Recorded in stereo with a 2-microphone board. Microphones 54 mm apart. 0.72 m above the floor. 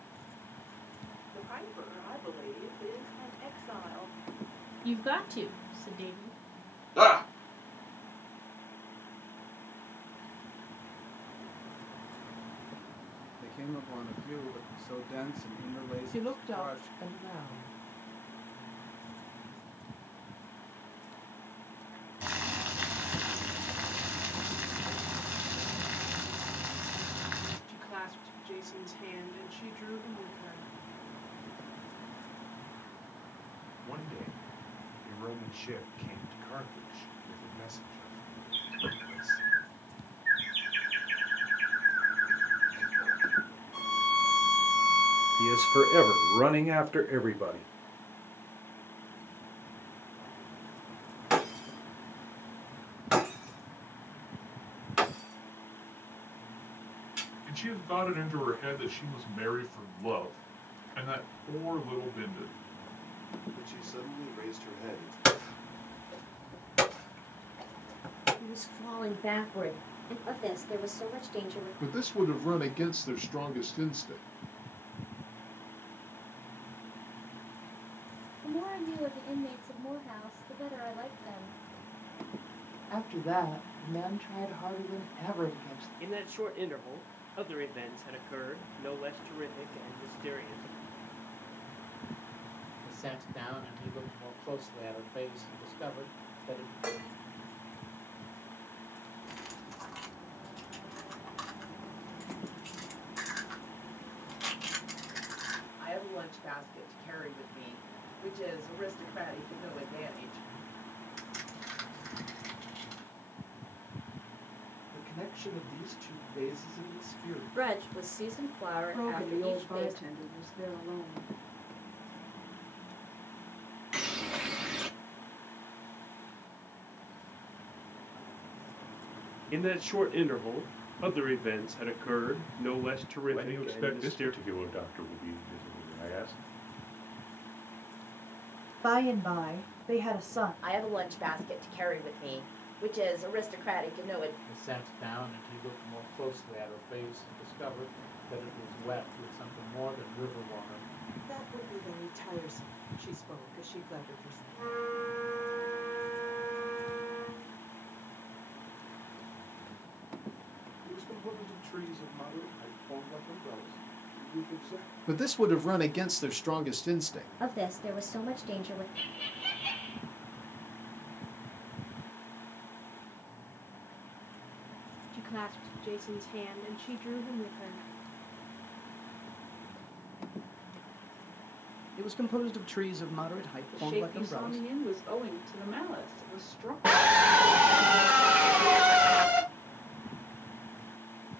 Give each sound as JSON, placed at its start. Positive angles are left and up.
{"t": 1.3, "sound": "a woman speaking", "side_deg": -20, "distance_m": 1.8}
{"t": 4.8, "sound": "a woman speaking", "side_deg": -30, "distance_m": 0.6}
{"t": 7.0, "sound": "a shout", "side_deg": 10, "distance_m": 1.8}
{"t": 13.4, "sound": "a man speaking", "side_deg": 10, "distance_m": 0.6}
{"t": 16.1, "sound": "a woman speaking", "side_deg": 10, "distance_m": 0.6}
{"t": 22.2, "sound": "boiling", "side_deg": -30, "distance_m": 1.1}
{"t": 27.7, "sound": "a woman speaking", "side_deg": 0, "distance_m": 1.3}
{"t": 33.8, "sound": "a man speaking", "side_deg": -10, "distance_m": 1.1}
{"t": 38.5, "sound": "a bird", "side_deg": 10, "distance_m": 1.7}
{"t": 43.7, "sound": "a violin", "side_deg": -5, "distance_m": 1.4}
{"t": 45.4, "sound": "a man speaking", "side_deg": -40, "distance_m": 0.8}
{"t": 51.3, "sound": "breaking glass", "side_deg": -10, "distance_m": 1.8}
{"t": 57.5, "sound": "a man speaking", "side_deg": -5, "distance_m": 1.9}
{"t": 63.6, "sound": "a man speaking", "side_deg": -20, "distance_m": 1.2}
{"t": 65.2, "sound": "hammering", "side_deg": 15, "distance_m": 2.0}
{"t": 68.4, "sound": "a woman speaking", "side_deg": 35, "distance_m": 0.9}
{"t": 70.3, "sound": "a woman speaking", "side_deg": -10, "distance_m": 1.7}
{"t": 71.8, "sound": "a man speaking", "side_deg": 25, "distance_m": 1.0}
{"t": 78.4, "sound": "a woman speaking", "side_deg": 0, "distance_m": 1.0}
{"t": 82.9, "sound": "a woman speaking", "side_deg": 20, "distance_m": 1.1}
{"t": 86.0, "sound": "a man speaking", "side_deg": -35, "distance_m": 0.7}
{"t": 92.8, "sound": "a man speaking", "side_deg": -5, "distance_m": 1.8}
{"t": 96.8, "sound": "dishes clattering", "side_deg": -25, "distance_m": 0.9}
{"t": 99.2, "sound": "cutlery clinking", "side_deg": 0, "distance_m": 1.0}
{"t": 105.8, "sound": "a woman speaking", "side_deg": 15, "distance_m": 1.6}
{"t": 111.2, "sound": "a crack", "side_deg": 5, "distance_m": 1.9}
{"t": 114.9, "sound": "a man speaking", "side_deg": 30, "distance_m": 1.6}
{"t": 117.5, "sound": "a woman speaking", "side_deg": -40, "distance_m": 0.9}
{"t": 118.9, "sound": "a woman speaking", "side_deg": -35, "distance_m": 1.2}
{"t": 123.9, "sound": "a bird", "side_deg": -15, "distance_m": 0.5}
{"t": 129.5, "sound": "a man speaking", "side_deg": -15, "distance_m": 0.6}
{"t": 133.3, "sound": "a man speaking", "side_deg": 30, "distance_m": 0.8}
{"t": 138.8, "sound": "a woman speaking", "side_deg": -60, "distance_m": 0.8}
{"t": 140.6, "sound": "a woman speaking", "side_deg": -30, "distance_m": 1.0}
{"t": 144.5, "sound": "a man speaking", "side_deg": 35, "distance_m": 1.4}
{"t": 151.3, "sound": "a woman speaking", "side_deg": -35, "distance_m": 1.8}
{"t": 154.5, "sound": "a flute", "side_deg": 20, "distance_m": 2.5}
{"t": 160.8, "sound": "a man speaking", "side_deg": -10, "distance_m": 1.6}
{"t": 165.1, "sound": "a man speaking", "side_deg": -5, "distance_m": 0.6}
{"t": 167.4, "sound": "a woman speaking", "side_deg": -20, "distance_m": 0.8}
{"t": 168.9, "sound": "laughter", "side_deg": 20, "distance_m": 2.0}
{"t": 175.1, "sound": "a woman speaking", "side_deg": 20, "distance_m": 0.5}
{"t": 182.0, "sound": "a man speaking", "side_deg": 10, "distance_m": 0.6}
{"t": 183.7, "sound": "a woman speaking", "side_deg": -10, "distance_m": 1.8}
{"t": 186.8, "sound": "a scream", "side_deg": -30, "distance_m": 1.0}